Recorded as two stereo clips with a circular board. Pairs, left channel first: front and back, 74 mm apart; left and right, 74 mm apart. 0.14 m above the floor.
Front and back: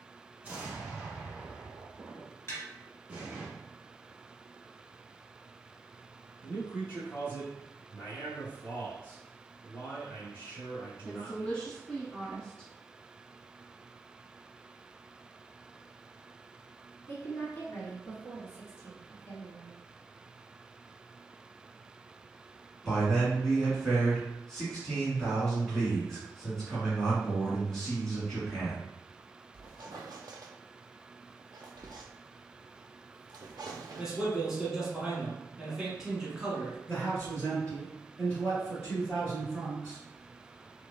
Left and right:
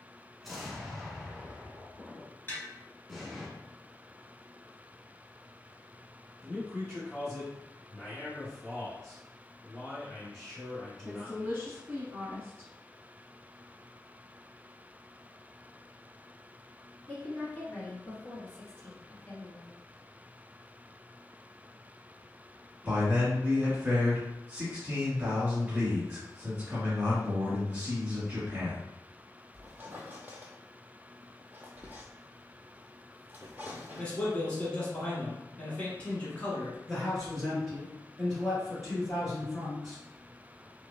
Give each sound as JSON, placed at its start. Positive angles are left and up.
{"t": 0.4, "sound": "an explosion", "azimuth_deg": 175, "distance_m": 0.9}
{"t": 2.5, "sound": "tapping", "azimuth_deg": 35, "distance_m": 2.0}
{"t": 6.4, "sound": "a man speaking", "azimuth_deg": 10, "distance_m": 1.7}
{"t": 11.1, "sound": "a woman speaking", "azimuth_deg": -60, "distance_m": 1.5}
{"t": 17.1, "sound": "a woman speaking", "azimuth_deg": 30, "distance_m": 1.3}
{"t": 22.9, "sound": "a man speaking", "azimuth_deg": -75, "distance_m": 1.8}
{"t": 29.5, "sound": "a squeak", "azimuth_deg": -155, "distance_m": 0.5}
{"t": 34.0, "sound": "a man speaking", "azimuth_deg": 110, "distance_m": 1.1}
{"t": 36.9, "sound": "a man speaking", "azimuth_deg": 15, "distance_m": 1.9}